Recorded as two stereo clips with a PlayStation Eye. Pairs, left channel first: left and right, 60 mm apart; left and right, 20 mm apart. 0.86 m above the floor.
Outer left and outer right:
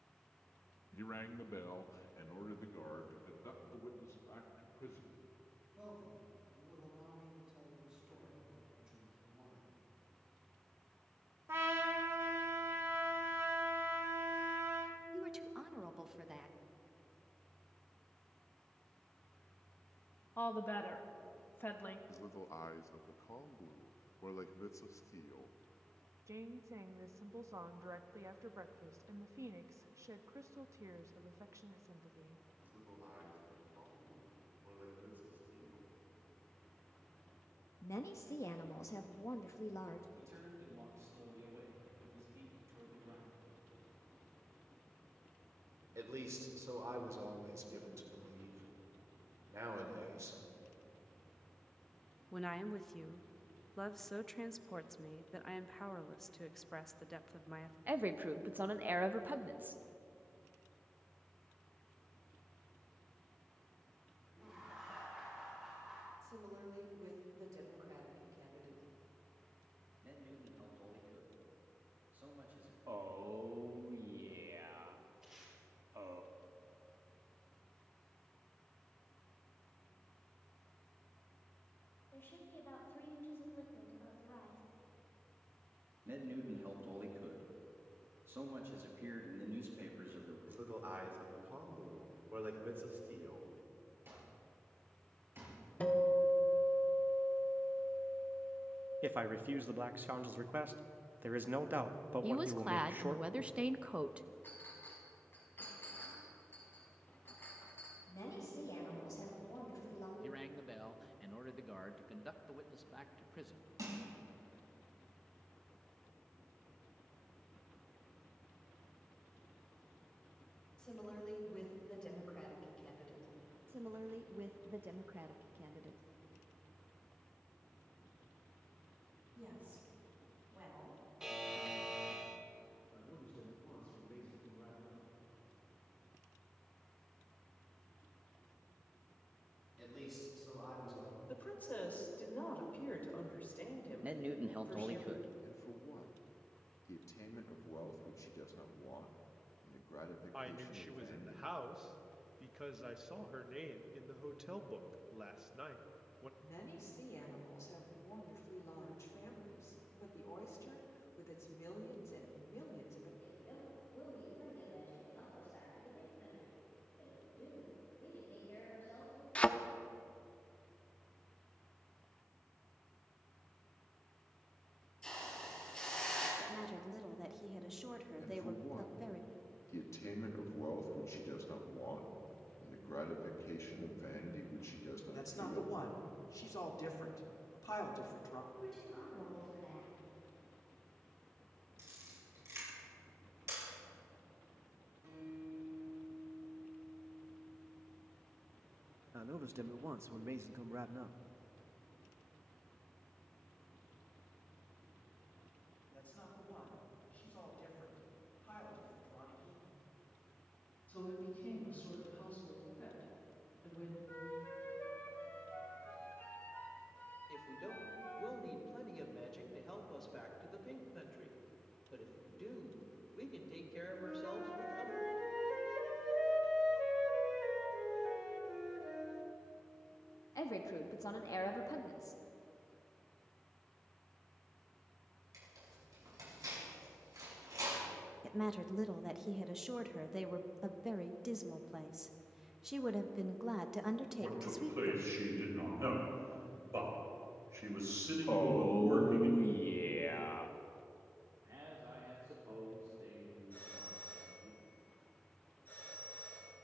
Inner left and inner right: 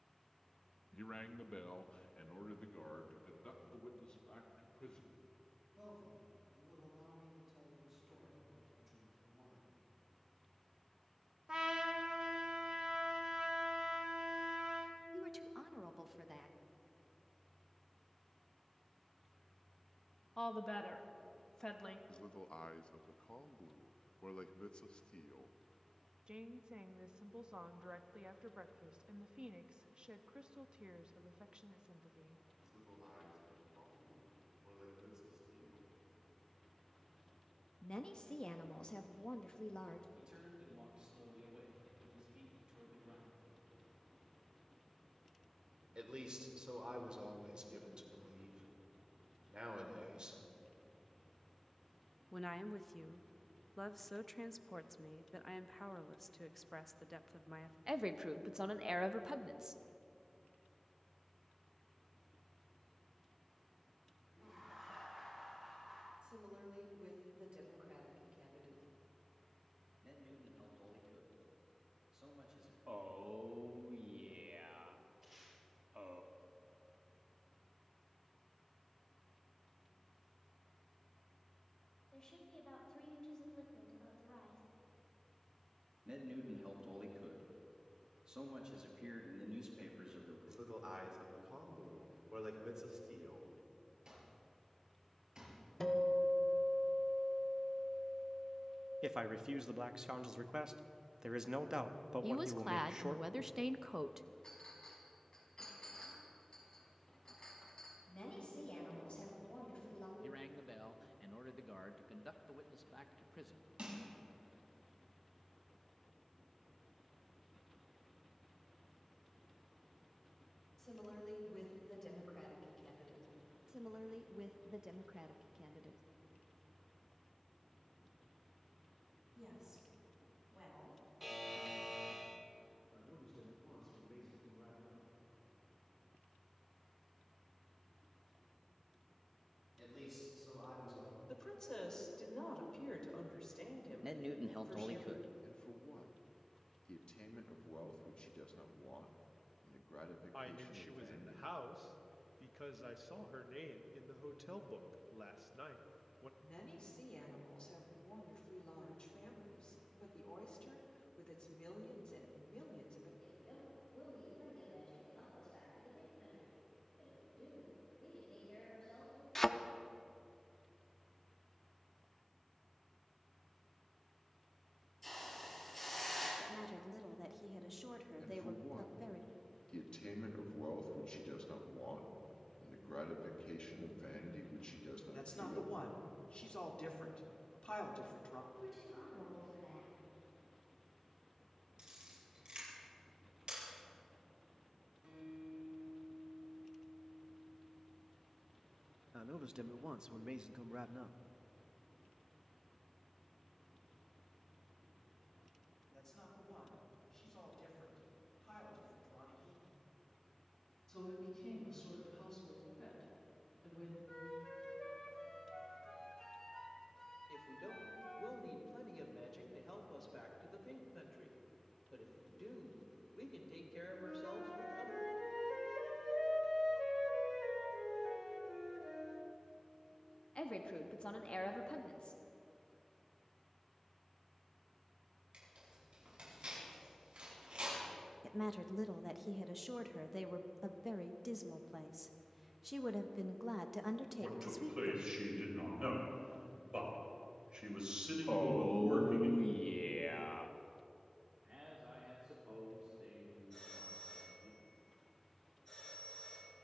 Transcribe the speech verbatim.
He rang the bell and ordered the guard to conduct the witness back to prison. Welcome. You will allow me to tell you a story about drinking wine. You are too honorable for that. All the better, Fedling. His little eyes of the calm blue were like bits of steel. Jane sang this simple song directly after breakfast, and the phoenix shed crystal tears of affectionate sympathy. His little eyes of the calm blue were like bits of steel. Many sea animals have wonderfully large... He turned and walked slowly away, with his feet toward the ground. At least, so I was always given to believe. Nowadays... When I am with you, love so transports me that I am powerless to express the depth of my affection. Every prude puts on an air of repugnance. Similarly with the Democratic candidate. Ned Newton helped all he could. So much as it... Oh, yeah. Oh. There should be about three inches of liquid above the rise. Ned Newton helped all he could. So much as appeared in the newspapers of the... His little eyes of the calm blue were like bits of steel. If I refuse the Black Scoundrel's request, there is no doubt but what he will make short... He was clad in a weather-stained coat. Many sea animals have wonderfully long... He rang the bell and ordered the guard to conduct the witness back to prison. Similarly with the Democratic candidate. Similarly with the Democratic candidate. Yes. Well? I noticed in response from basic congratulations. At least, so I was on. The princess did not appear to understand him. Ned Newton helped all he could. And for what? The attainment of wealth which she does not want? And the gratification... I knew she was in the house because I saw her name in the hotel book last night. What? Many sea animals have wonderfully large families, but the oyster, with its millions and millions of... Yep. Will we even eventually compost back to the basement? And if we do, we can take care of ourselves with... It mattered little that he had assured her and they were what? The very... The attainment of wealth which she does not want, and the gratification of vanity which she does not That's feel. Not the one. She's all different. A pile different, Rob. You were too honorable for that. I noticed him at once when Mason come riding up. That's not the one. She's all different. A pile different, Ronnie. So it became a sort of household pet. And when... If we don't, we'll need plenty of magic to help us back to the Pink Country. But if we do, we can take care of ourselves without her. Every prude puts on an air of repugnance. It mattered little that he had assured her they were a very dismal place. She would have been glad to undertake what to sweep them. What took place she did not know, but she was sitting below working in... Oh, yeah. As I had supposed, things went smoothly.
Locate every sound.
0.9 s a man speaking: 35° left (ahead or behind), 0.9 m; by 5.1 s 55° left (ahead or behind), 2.5 m
5.8 s a man speaking: 15° right (ahead or behind), 5.5 m
11.5 s a trumpet: 45° right (ahead or behind), 1.4 m
15.1 s a woman speaking: 10° right (ahead or behind), 1.0 m
20.4 s a woman speaking: 35° left (ahead or behind), 1.2 m
22.1 s a man speaking: 60° left (ahead or behind), 0.7 m
26.3 s a woman speaking: 55° right (ahead or behind), 0.9 m
32.6 s a man speaking: 35° right (ahead or behind), 6.5 m
37.8 s a woman speaking: 55° left (ahead or behind), 0.7 m
40.1 s a man speaking: 60° right (ahead or behind), 6 m
46.0 s a man speaking: 55° right (ahead or behind), 2.5 m
52.3 s a woman speaking: 5° left (ahead or behind), 0.6 m
57.9 s a woman speaking: 30° right (ahead or behind), 0.7 m
64.4 s laughter: 10° right (ahead or behind), 4.5 m
66.2 s a woman speaking: 75° right (ahead or behind), 4 m
70.0 s a man speaking: 35° right (ahead or behind), 4.5 m
72.9 s a man speaking: 65° right (ahead or behind), 1.4 m
75.2 s tape being pulled: 10° right (ahead or behind), 5 m
82.1 s a woman speaking: 40° left (ahead or behind), 4 m
86.0 s a man speaking: 40° right (ahead or behind), 1.8 m
90.5 s a man speaking: 35° right (ahead or behind), 2.5 m
94.0 s an alarm clock: 45° right (ahead or behind), 6.5 m
95.8 s a guitar: 25° left (ahead or behind), 1.3 m
99.0 s a man speaking: 35° right (ahead or behind), 0.8 m
102.2 s a woman speaking: 20° right (ahead or behind), 0.5 m
104.4 s a clink: 40° left (ahead or behind), 3.5 m
108.1 s a woman speaking: 85° left, 5 m
110.2 s a man speaking: centre (ahead or behind), 0.9 m
113.8 s crushing: 75° right (ahead or behind), 5.5 m
120.8 s a woman speaking: 15° left (ahead or behind), 3 m
123.7 s a woman speaking: 40° right (ahead or behind), 0.7 m
129.3 s a woman speaking: 30° right (ahead or behind), 6 m
131.2 s a buzzer: 10° right (ahead or behind), 1.4 m
132.9 s a man speaking: 30° left (ahead or behind), 3 m
139.8 s a man speaking: centre (ahead or behind), 7 m
141.3 s a woman speaking: 30° left (ahead or behind), 3 m
144.0 s a man speaking: 25° right (ahead or behind), 1.0 m
145.4 s a man speaking: 60° left (ahead or behind), 1.1 m
150.3 s a woman speaking: 10° right (ahead or behind), 1.0 m
156.4 s a woman speaking: 55° left (ahead or behind), 3 m
163.2 s a woman speaking: 35° left (ahead or behind), 5 m
169.3 s a thud: 20° left (ahead or behind), 0.6 m
175.0 s a hiss: 15° left (ahead or behind), 5 m
176.4 s a woman speaking: 5° right (ahead or behind), 1.3 m
178.2 s a man speaking: 55° left (ahead or behind), 1.9 m
185.1 s a man speaking: 75° left (ahead or behind), 2 m
188.5 s a woman speaking: 5° left (ahead or behind), 5 m
191.8 s a camera shutter: 50° right (ahead or behind), 6.5 m
195.0 s a guitar: 60° right (ahead or behind), 5 m
199.1 s a man speaking: 50° right (ahead or behind), 0.7 m
205.9 s a man speaking: 25° left (ahead or behind), 5.5 m
210.9 s a woman speaking: 25° left (ahead or behind), 7.5 m
214.1 s a flute: 40° left (ahead or behind), 3 m
217.3 s a woman speaking: 5° left (ahead or behind), 3 m
224.0 s a flute: 10° right (ahead or behind), 3.5 m
230.3 s a woman speaking: 70° left (ahead or behind), 1.0 m
235.3 s tearing paper: 80° right, 7 m
238.2 s a woman speaking: 10° right (ahead or behind), 0.9 m
244.2 s a man speaking: 55° right (ahead or behind), 4 m
248.3 s a man speaking: 45° left (ahead or behind), 1.4 m
251.4 s a man speaking: 70° right (ahead or behind), 2.5 m
253.5 s a phone ringing: 35° left (ahead or behind), 6.5 m